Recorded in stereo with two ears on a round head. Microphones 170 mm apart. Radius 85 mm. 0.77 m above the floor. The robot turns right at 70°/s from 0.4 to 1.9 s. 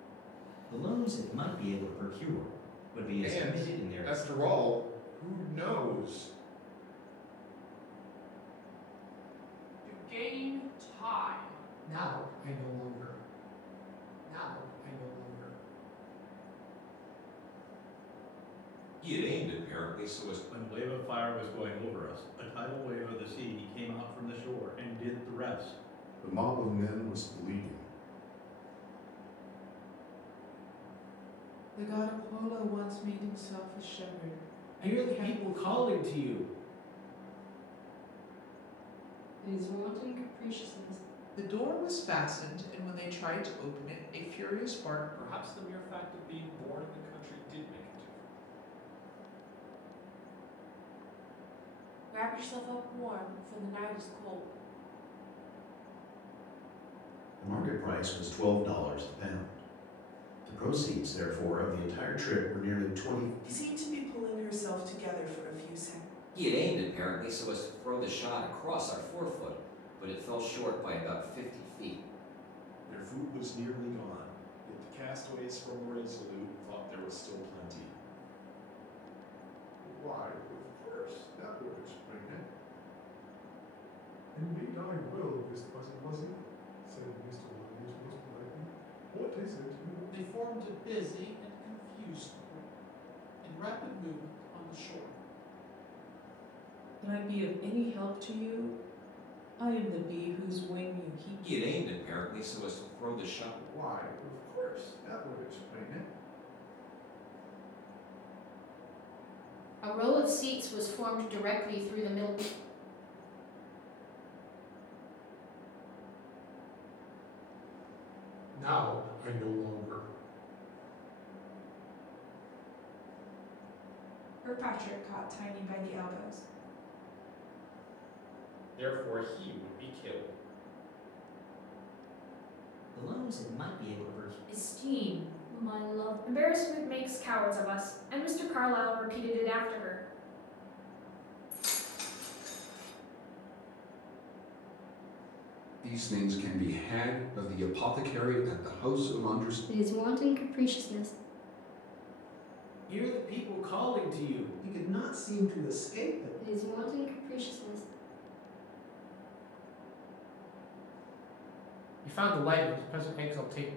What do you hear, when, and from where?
0.7 s a man speaking: 45° left, 1.8 m; by 4.2 s 130° left, 1.8 m
3.2 s a man speaking: 40° right (ahead or behind), 0.5 m
9.8 s a woman speaking: 5° left (ahead or behind), 1.3 m
11.8 s a man speaking: 50° left (ahead or behind), 1.5 m
14.2 s a man speaking: 50° right (ahead or behind), 0.9 m
19.0 s a man speaking: 45° left (ahead or behind), 1.5 m
20.5 s a man speaking: 10° left (ahead or behind), 0.8 m
26.2 s a man speaking: 15° left (ahead or behind), 0.5 m
31.8 s a woman speaking: 15° left (ahead or behind), 0.5 m
34.8 s a man speaking: 40° left (ahead or behind), 1.7 m
39.4 s a woman speaking: 40° left (ahead or behind), 1.5 m
41.4 s a woman speaking: 30° left (ahead or behind), 0.6 m
45.1 s a man speaking: 10° right (ahead or behind), 0.8 m
52.1 s a woman speaking: 30° right (ahead or behind), 0.5 m
57.4 s a man speaking: 40° left (ahead or behind), 1.4 m
63.4 s a woman speaking: 45° left (ahead or behind), 1.3 m
66.3 s a man speaking: 15° left (ahead or behind), 0.9 m
72.9 s a man speaking: 15° right (ahead or behind), 0.9 m
79.8 s a man speaking: 45° left (ahead or behind), 1.6 m
84.3 s a man speaking: 40° left (ahead or behind), 1.6 m
90.1 s a man speaking: 25° left (ahead or behind), 0.8 m
97.0 s a woman speaking: 20° right (ahead or behind), 0.5 m
101.4 s a man speaking: 35° left (ahead or behind), 0.6 m
103.6 s a man speaking: 40° left (ahead or behind), 1.7 m
109.8 s a woman speaking: 10° left (ahead or behind), 0.7 m
112.4 s a snare drum: 45° left (ahead or behind), 0.5 m
118.5 s a man speaking: 40° right (ahead or behind), 1.0 m
124.4 s a woman speaking: 50° left (ahead or behind), 1.5 m
128.8 s a man speaking: 10° right (ahead or behind), 1.2 m
132.9 s a man speaking: 20° left (ahead or behind), 0.9 m
134.5 s a woman speaking: 45° left (ahead or behind), 1.4 m
136.3 s a woman speaking: 10° right (ahead or behind), 0.8 m
141.5 s keys jangling: 75° left (ahead or behind), 0.6 m
145.8 s a man speaking: 40° right (ahead or behind), 0.9 m
149.7 s a woman speaking: 45° left (ahead or behind), 0.5 m
152.9 s a man speaking: 60° left (ahead or behind), 0.7 m
154.6 s a woman speaking: 30° left (ahead or behind), 1.6 m
156.4 s a woman speaking: 40° left (ahead or behind), 1.5 m
162.1 s a man speaking: 10° left (ahead or behind), 0.5 m